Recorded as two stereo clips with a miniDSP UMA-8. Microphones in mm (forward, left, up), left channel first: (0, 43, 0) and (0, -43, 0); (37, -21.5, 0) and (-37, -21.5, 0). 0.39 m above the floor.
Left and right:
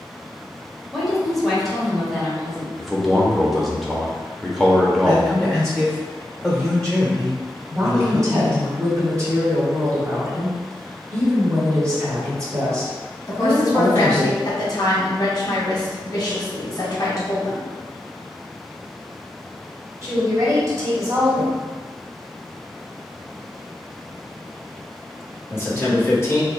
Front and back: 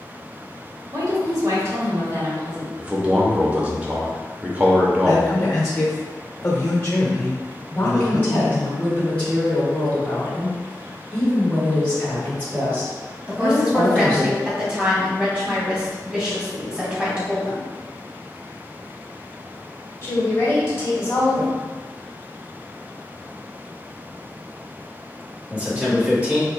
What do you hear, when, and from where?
0.9 s a woman speaking: straight behind, 1.5 m
2.8 s a man speaking: straight behind, 0.8 m
5.0 s a man speaking: 15° left, 0.9 m
7.7 s a woman speaking: 60° right, 1.2 m
13.3 s a woman speaking: 105° left, 1.7 m
20.0 s a woman speaking: 50° right, 1.5 m
25.5 s a man speaking: 125° left, 1.3 m